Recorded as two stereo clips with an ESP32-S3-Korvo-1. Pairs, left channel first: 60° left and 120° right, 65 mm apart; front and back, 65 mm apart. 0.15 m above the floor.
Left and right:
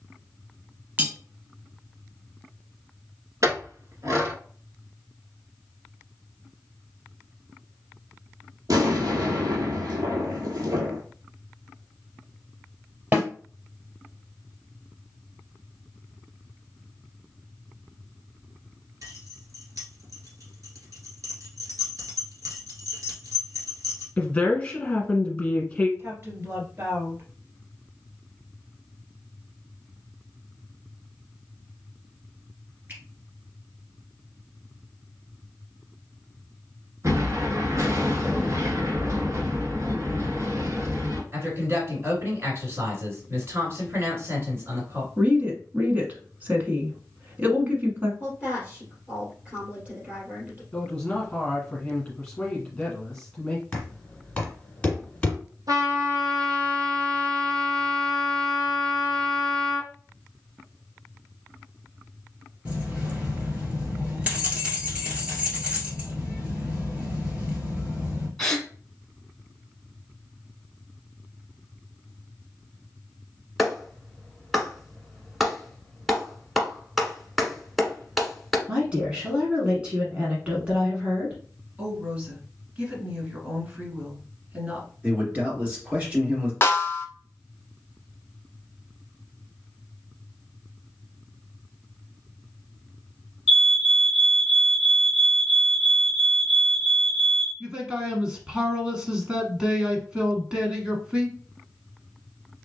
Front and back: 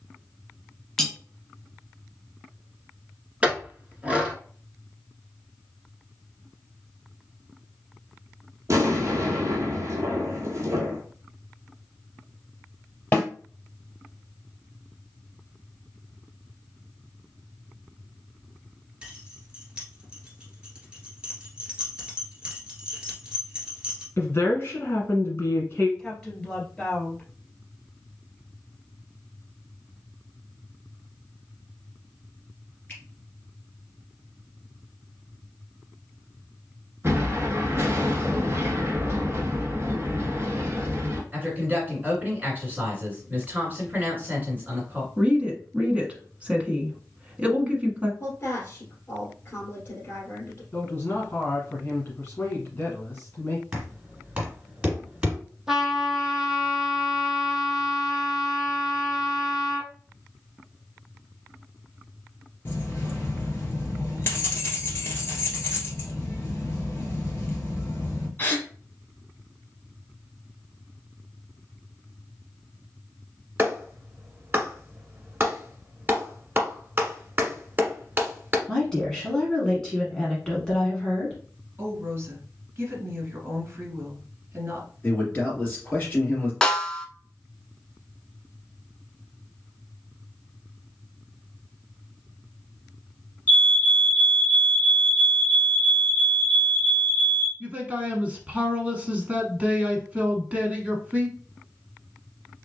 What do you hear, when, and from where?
1.0 s cutlery clinking: 85° right, 0.7 m
3.4 s a clink: 115° right, 1.1 m
8.7 s an explosion: 140° right, 1.2 m
13.1 s a snare drum: 60° right, 2.5 m
19.0 s keys jangling: 105° right, 1.4 m
24.2 s a woman speaking: 10° left, 1.3 m
26.0 s a woman speaking: 80° right, 2 m
32.9 s a finger snap: 60° right, 1.7 m
37.0 s an explosion: 140° right, 1.1 m
41.3 s a woman speaking: 135° right, 1.9 m
45.2 s a woman speaking: 135° right, 1.1 m
48.2 s a woman speaking: 55° right, 2.5 m
50.7 s a man speaking: straight ahead, 1.8 m
53.7 s knocking: 125° left, 1.5 m
55.7 s a trumpet: 95° right, 1.0 m
62.6 s keys jangling: 50° right, 1.5 m
68.4 s a gasp: 15° right, 1.3 m
73.6 s a clap: 155° left, 1.3 m
78.7 s a woman speaking: 70° right, 1.1 m
81.8 s a woman speaking: straight behind, 1.6 m
85.0 s a man speaking: 60° right, 2 m
86.6 s a snare drum: 75° left, 0.6 m
93.5 s a fire alarm: 35° right, 2 m
97.6 s a man speaking: 175° right, 1.0 m